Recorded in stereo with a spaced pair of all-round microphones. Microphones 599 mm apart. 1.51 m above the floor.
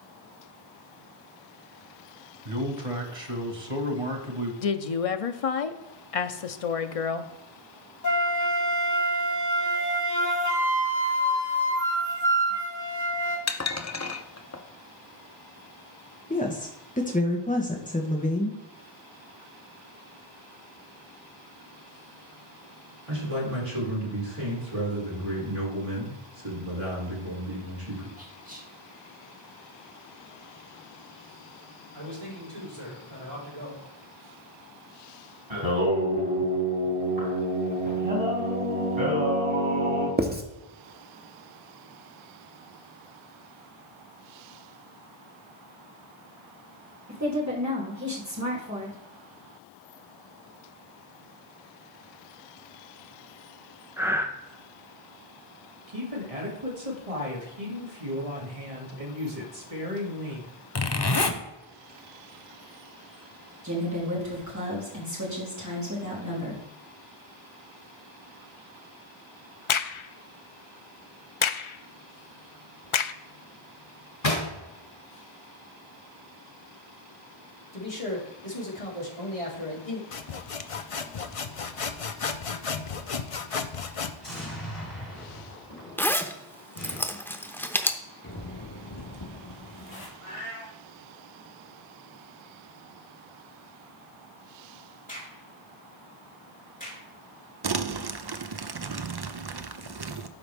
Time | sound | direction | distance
2.5 | a man speaking | 60° right (ahead or behind) | 1.7 m
4.6 | a woman speaking | 65° left (ahead or behind) | 0.7 m
8.0 | a flute | 30° left (ahead or behind) | 1.8 m
13.5 | dishes clattering | 30° left (ahead or behind) | 0.6 m
16.3 | a woman speaking | 15° left (ahead or behind) | 1.1 m
23.1 | a man speaking | 60° right (ahead or behind) | 5 m
28.2 | whispering | 15° right (ahead or behind) | 2.5 m
31.9 | a man speaking | 75° right (ahead or behind) | 5 m
35.5 | singing | 70° right (ahead or behind) | 3.5 m
40.2 | writing | 15° right (ahead or behind) | 0.8 m
47.1 | a woman speaking | 25° right (ahead or behind) | 3 m
54.0 | breathing | 5° right (ahead or behind) | 0.8 m
55.9 | a woman speaking | 70° right (ahead or behind) | 2.5 m
60.8 | a zipper | 45° left (ahead or behind) | 0.9 m
63.6 | a woman speaking | 30° right (ahead or behind) | 3.5 m
69.7 | a crack | 55° left (ahead or behind) | 0.6 m
74.2 | knocking | 75° left (ahead or behind) | 2.5 m
77.7 | a man speaking | 65° left (ahead or behind) | 2.5 m
80.1 | sawing | 65° left (ahead or behind) | 0.7 m
84.2 | an explosion | 85° left | 4.5 m
86.0 | a zipper | 5° left (ahead or behind) | 0.7 m
88.2 | footsteps | 35° left (ahead or behind) | 1.7 m
90.2 | a cat meowing | 60° right (ahead or behind) | 5 m
95.1 | a crack | 15° left (ahead or behind) | 3.5 m
97.6 | crumpling | 45° right (ahead or behind) | 0.5 m